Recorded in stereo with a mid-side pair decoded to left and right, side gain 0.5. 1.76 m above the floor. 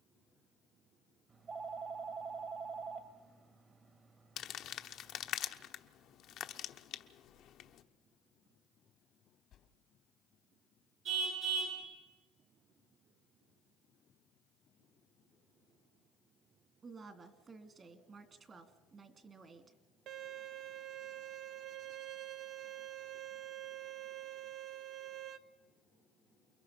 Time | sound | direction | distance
1.3 | a phone ringing | 45° right | 2 m
4.4 | crumpling | 65° left | 1.0 m
9.5 | a whoosh | 55° left | 1.3 m
11.1 | a car horn | 60° right | 7.5 m
16.8 | a woman speaking | 45° right | 2.5 m
20.1 | a violin | 70° right | 1.0 m